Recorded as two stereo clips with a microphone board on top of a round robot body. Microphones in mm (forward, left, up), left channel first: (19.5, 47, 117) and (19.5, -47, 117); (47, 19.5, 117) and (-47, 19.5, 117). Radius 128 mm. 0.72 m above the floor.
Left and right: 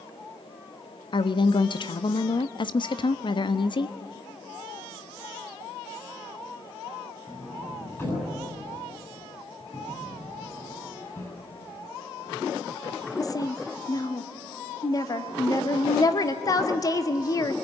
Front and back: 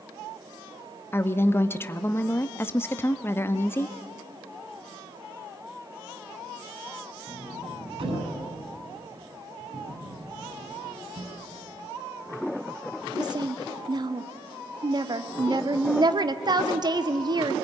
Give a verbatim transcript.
Are we then going to travel, my lord? Asked Mousqueton, rather uneasy. Listen, no. Never, never, never in a thousand days and years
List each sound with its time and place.
1.1 s a woman speaking: 65° left, 0.9 m
7.3 s a sliding door: 155° left, 9 m
13.1 s a woman speaking: 140° left, 1.5 m